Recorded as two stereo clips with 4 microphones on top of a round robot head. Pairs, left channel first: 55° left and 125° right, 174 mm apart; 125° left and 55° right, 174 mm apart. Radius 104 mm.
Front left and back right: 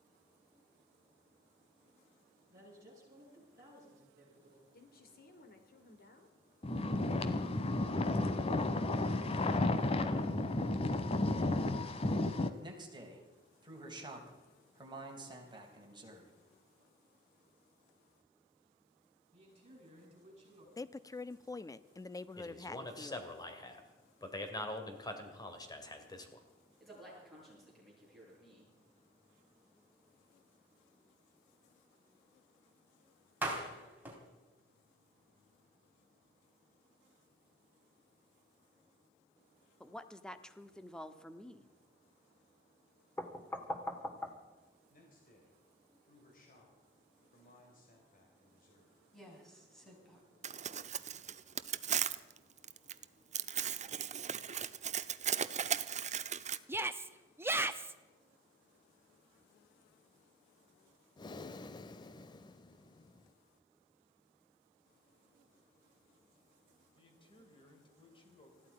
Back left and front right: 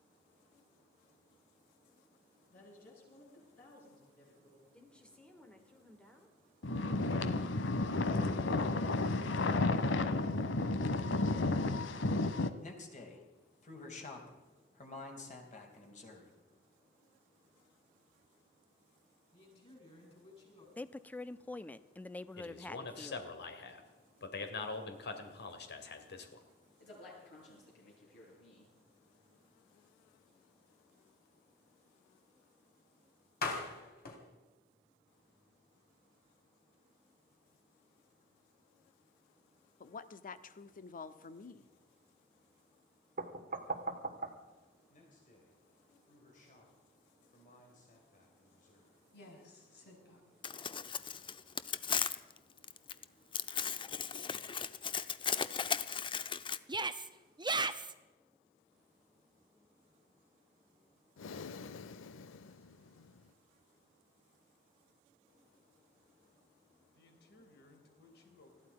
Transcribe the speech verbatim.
That is just one of the thousands of different. Didn't you see him when I threw him down? Next day, through her shopping, her mind sat back and observed. The interior into which you look. They procured employment in the neighborhood of Hatfield. It is one of several I have, but they have not all been cut and polished as has this one. It's a black conscience that can make you fear of me. But what does that truth involve for me? Next day, through her shop, her mind sat back and observed. Yes, said Pop. Yes! Yes! The interior into which you open.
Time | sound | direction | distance
2.5 | a woman speaking | 160° left | 8 m
4.7 | a woman speaking | 45° left | 2.5 m
6.6 | snoring | 110° left | 0.8 m
12.6 | a man speaking | 170° left | 3.5 m
19.3 | a man speaking | straight behind | 8 m
20.8 | a woman speaking | 65° left | 0.6 m
22.4 | a man speaking | 120° left | 2.5 m
26.8 | a man speaking | 145° left | 9.5 m
33.4 | a door slam | 155° left | 3.5 m
39.8 | a woman speaking | 140° left | 1.0 m
43.2 | knocking | 25° right | 1.5 m
44.9 | a man speaking | 85° left | 3.5 m
49.1 | a woman speaking | 140° left | 5 m
50.4 | crumpling | 175° right | 0.6 m
56.7 | a shout | 65° right | 0.6 m
61.2 | breathing | 120° left | 0.5 m
66.9 | a man speaking | 115° left | 3 m